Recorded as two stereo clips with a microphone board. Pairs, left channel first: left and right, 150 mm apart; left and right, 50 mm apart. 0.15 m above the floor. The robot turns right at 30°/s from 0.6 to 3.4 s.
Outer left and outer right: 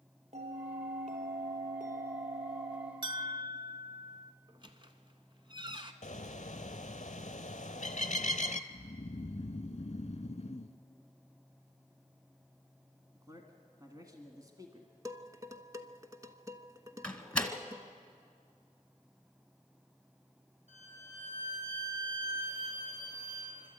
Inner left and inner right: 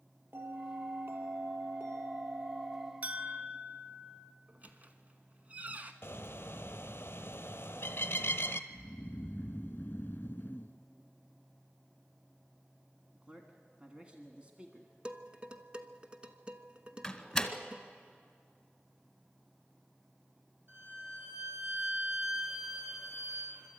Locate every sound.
0.3 s a bell: 125° right, 3.5 m; by 2.9 s 55° right, 3.5 m
3.0 s a bell: 35° right (ahead or behind), 0.5 m; by 4.3 s 25° right (ahead or behind), 0.5 m
4.5 s a squeak: 35° right (ahead or behind), 1.1 m
6.0 s a bird: 60° left (ahead or behind), 0.9 m
8.7 s snoring: 50° left (ahead or behind), 0.8 m
13.2 s a man speaking: 25° right (ahead or behind), 1.6 m
15.1 s dishes clattering: 25° right (ahead or behind), 1.0 m
17.0 s a door slam: 10° left (ahead or behind), 1.4 m
20.7 s a violin: 50° right (ahead or behind), 5 m